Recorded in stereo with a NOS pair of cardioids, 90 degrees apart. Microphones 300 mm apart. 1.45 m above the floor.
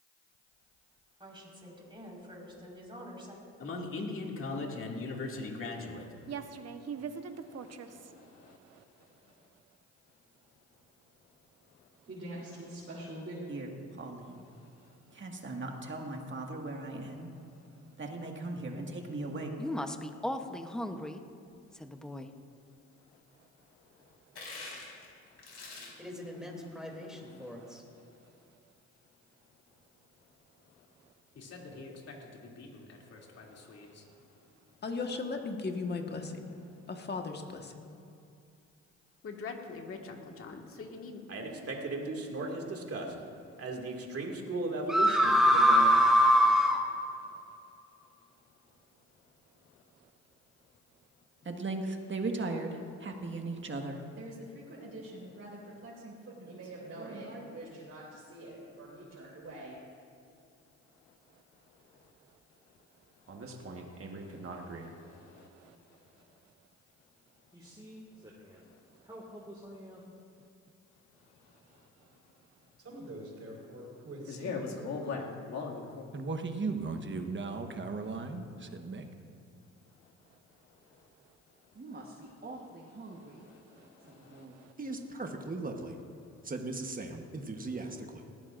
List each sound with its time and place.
1.2 s a woman speaking: 15° right, 5 m
3.6 s a man speaking: 45° left, 2.5 m
6.3 s a woman speaking: 55° right, 1.1 m
12.1 s a woman speaking: 45° right, 3.5 m
13.5 s a man speaking: 40° right, 1.9 m
19.6 s a woman speaking: straight ahead, 0.9 m
24.4 s crushing: 50° left, 4.5 m
26.0 s a man speaking: straight ahead, 3 m
31.4 s a man speaking: 55° left, 3 m
34.8 s a woman speaking: 35° left, 1.5 m
39.2 s a woman speaking: 45° left, 1.8 m
41.3 s a man speaking: 50° right, 2.5 m
44.9 s a scream: straight ahead, 0.7 m
51.5 s a woman speaking: 40° right, 1.7 m
54.1 s a woman speaking: 45° right, 4 m
56.5 s a woman speaking: 60° right, 3.5 m
63.3 s a man speaking: 45° right, 1.4 m
67.5 s a man speaking: 15° right, 2.0 m
72.8 s a man speaking: 55° right, 4.5 m
74.3 s a man speaking: 65° left, 2.5 m
76.1 s a man speaking: 40° right, 1.1 m
81.8 s a woman speaking: 30° right, 1.3 m
84.8 s a man speaking: 30° right, 1.2 m